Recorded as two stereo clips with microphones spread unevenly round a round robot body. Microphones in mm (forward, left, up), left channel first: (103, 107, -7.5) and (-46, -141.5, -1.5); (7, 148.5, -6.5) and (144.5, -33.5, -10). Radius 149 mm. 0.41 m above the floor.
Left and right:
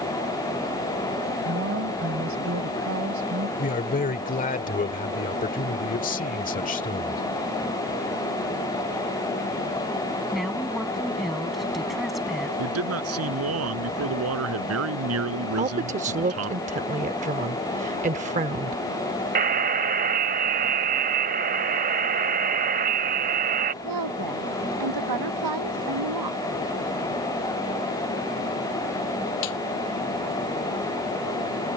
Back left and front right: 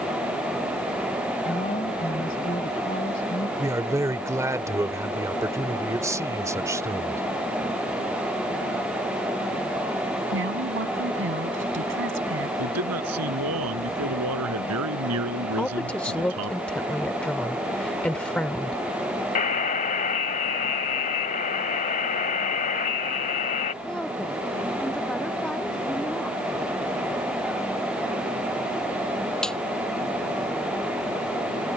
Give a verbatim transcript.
We are very glad to have had the opportunity of seeing such storms. It did not seem long before the water had very nearly risen. Alpatich looked intently at John and frowned.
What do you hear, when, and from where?
1.4 s a woman speaking: 170° right
3.6 s a man speaking: 15° left
10.3 s a woman speaking: 30° right
12.6 s a man speaking: 85° right
15.6 s a woman speaking: 155° right
19.4 s a buzzer: 175° right
23.8 s a woman speaking: 145° right
29.4 s a snare drum: 40° left